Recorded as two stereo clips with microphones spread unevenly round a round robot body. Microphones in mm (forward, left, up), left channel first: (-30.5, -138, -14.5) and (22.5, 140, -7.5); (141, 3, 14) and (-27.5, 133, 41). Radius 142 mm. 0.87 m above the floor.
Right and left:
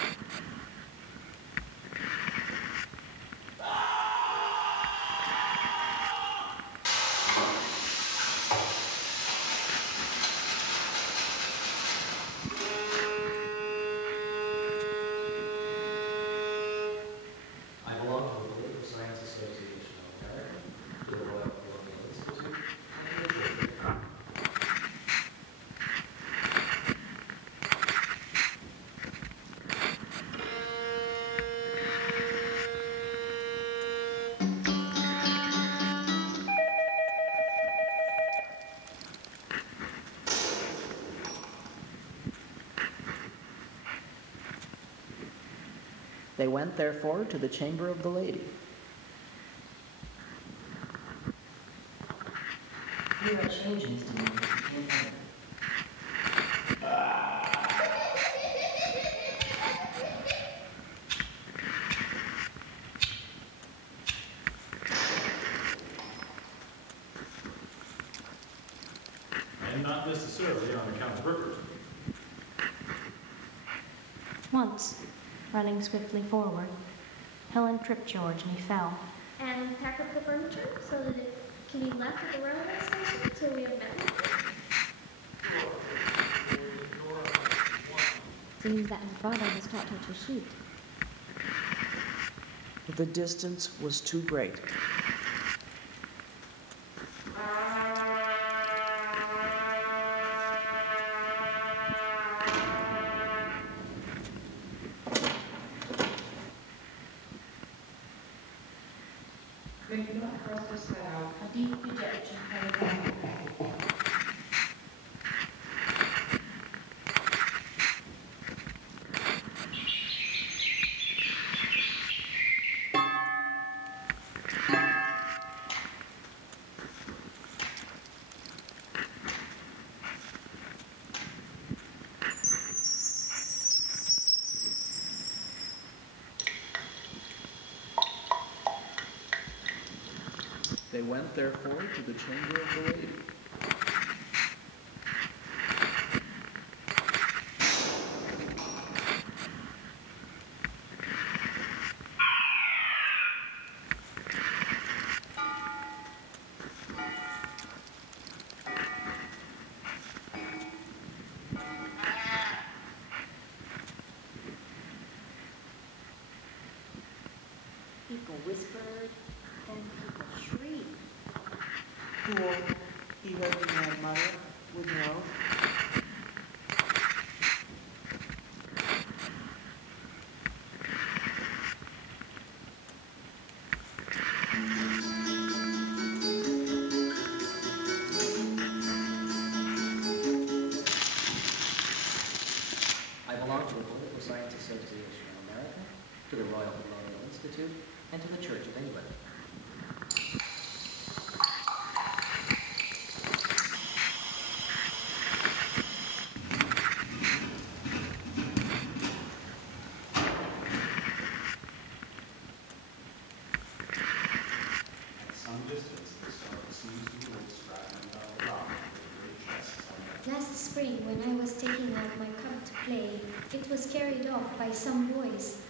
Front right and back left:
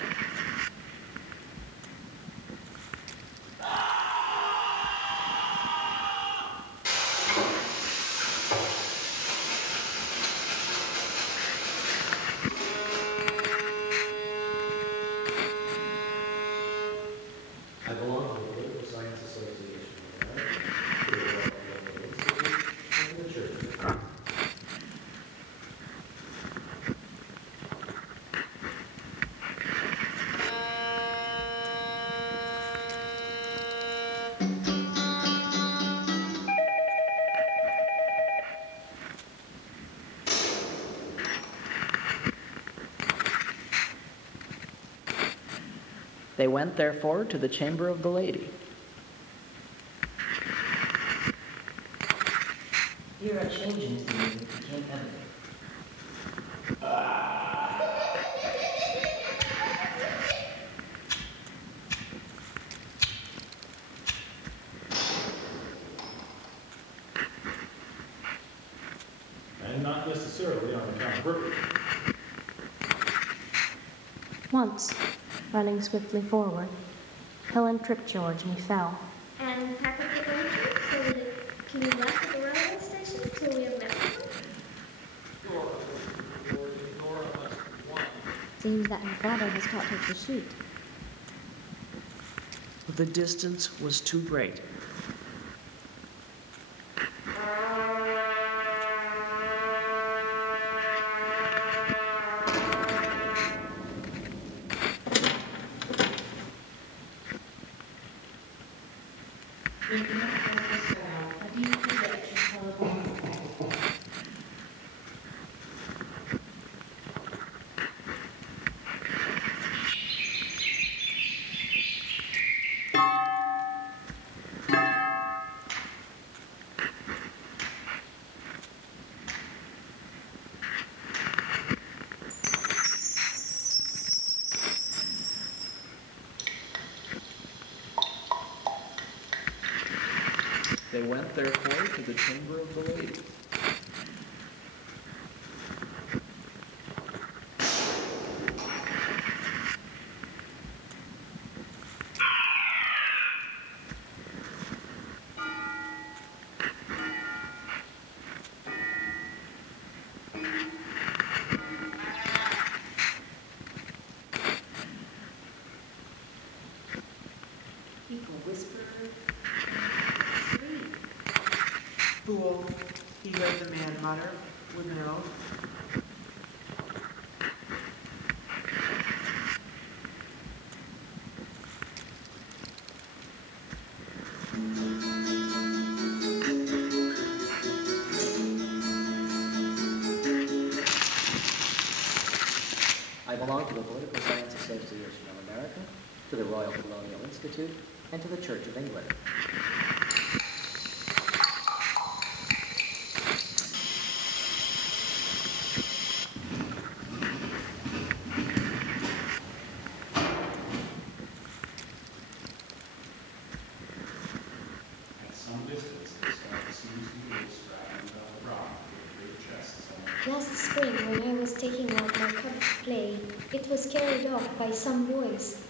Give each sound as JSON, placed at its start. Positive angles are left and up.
{"t": 3.6, "sound": "a scream", "azimuth_deg": 150, "distance_m": 3.0}
{"t": 6.8, "sound": "frying", "azimuth_deg": -95, "distance_m": 3.0}
{"t": 12.5, "sound": "a violin", "azimuth_deg": 15, "distance_m": 2.5}
{"t": 17.8, "sound": "a man speaking", "azimuth_deg": -105, "distance_m": 3.0}
{"t": 23.8, "sound": "a whoosh", "azimuth_deg": 45, "distance_m": 1.2}
{"t": 30.3, "sound": "a violin", "azimuth_deg": 30, "distance_m": 1.5}
{"t": 34.4, "sound": "a guitar", "azimuth_deg": -75, "distance_m": 1.9}
{"t": 36.5, "sound": "a doorbell", "azimuth_deg": -45, "distance_m": 0.8}
{"t": 40.2, "sound": "a gunshot", "azimuth_deg": 0, "distance_m": 2.0}
{"t": 46.4, "sound": "a man speaking", "azimuth_deg": 10, "distance_m": 0.5}
{"t": 53.2, "sound": "a man speaking", "azimuth_deg": -130, "distance_m": 3.5}
{"t": 56.8, "sound": "laughter", "azimuth_deg": -155, "distance_m": 1.2}
{"t": 59.4, "sound": "a whoosh", "azimuth_deg": 40, "distance_m": 1.7}
{"t": 64.9, "sound": "a gunshot", "azimuth_deg": -20, "distance_m": 2.5}
{"t": 69.6, "sound": "a man speaking", "azimuth_deg": -140, "distance_m": 2.5}
{"t": 74.5, "sound": "a woman speaking", "azimuth_deg": 65, "distance_m": 1.0}
{"t": 79.4, "sound": "a woman speaking", "azimuth_deg": -50, "distance_m": 1.6}
{"t": 85.4, "sound": "a woman speaking", "azimuth_deg": -70, "distance_m": 4.0}
{"t": 88.6, "sound": "a woman speaking", "azimuth_deg": 10, "distance_m": 0.6}
{"t": 92.9, "sound": "a woman speaking", "azimuth_deg": 155, "distance_m": 0.5}
{"t": 97.3, "sound": "a trumpet", "azimuth_deg": -65, "distance_m": 4.5}
{"t": 102.5, "sound": "an explosion", "azimuth_deg": 40, "distance_m": 1.2}
{"t": 105.1, "sound": "a rattle", "azimuth_deg": 0, "distance_m": 0.6}
{"t": 109.9, "sound": "a woman speaking", "azimuth_deg": 0, "distance_m": 4.0}
{"t": 111.4, "sound": "a woman speaking", "azimuth_deg": 170, "distance_m": 6.0}
{"t": 112.8, "sound": "a cough", "azimuth_deg": -165, "distance_m": 2.0}
{"t": 119.7, "sound": "a bird", "azimuth_deg": -170, "distance_m": 3.5}
{"t": 122.9, "sound": "a clunk", "azimuth_deg": -10, "distance_m": 3.0}
{"t": 125.7, "sound": "a crack", "azimuth_deg": -170, "distance_m": 0.9}
{"t": 132.3, "sound": "a chime", "azimuth_deg": -165, "distance_m": 7.5}
{"t": 136.4, "sound": "dripping", "azimuth_deg": 155, "distance_m": 0.5}
{"t": 140.9, "sound": "a man speaking", "azimuth_deg": -50, "distance_m": 0.8}
{"t": 147.6, "sound": "a gunshot", "azimuth_deg": -155, "distance_m": 5.5}
{"t": 152.2, "sound": "a fire alarm", "azimuth_deg": -95, "distance_m": 5.5}
{"t": 155.4, "sound": "a clunk", "azimuth_deg": -105, "distance_m": 3.0}
{"t": 162.0, "sound": "a cat meowing", "azimuth_deg": -70, "distance_m": 1.4}
{"t": 168.1, "sound": "a woman speaking", "azimuth_deg": 175, "distance_m": 1.8}
{"t": 172.3, "sound": "a woman speaking", "azimuth_deg": -35, "distance_m": 1.3}
{"t": 184.5, "sound": "a guitar", "azimuth_deg": -165, "distance_m": 7.5}
{"t": 190.9, "sound": "crumpling", "azimuth_deg": -50, "distance_m": 0.9}
{"t": 193.3, "sound": "a man speaking", "azimuth_deg": 65, "distance_m": 1.3}
{"t": 200.1, "sound": "dripping", "azimuth_deg": 10, "distance_m": 1.9}
{"t": 203.7, "sound": "a hiss", "azimuth_deg": -5, "distance_m": 0.6}
{"t": 206.4, "sound": "writing", "azimuth_deg": -125, "distance_m": 2.0}
{"t": 210.2, "sound": "dishes clattering", "azimuth_deg": -55, "distance_m": 2.5}
{"t": 215.2, "sound": "a man speaking", "azimuth_deg": -175, "distance_m": 6.5}
{"t": 220.2, "sound": "a woman speaking", "azimuth_deg": 20, "distance_m": 1.9}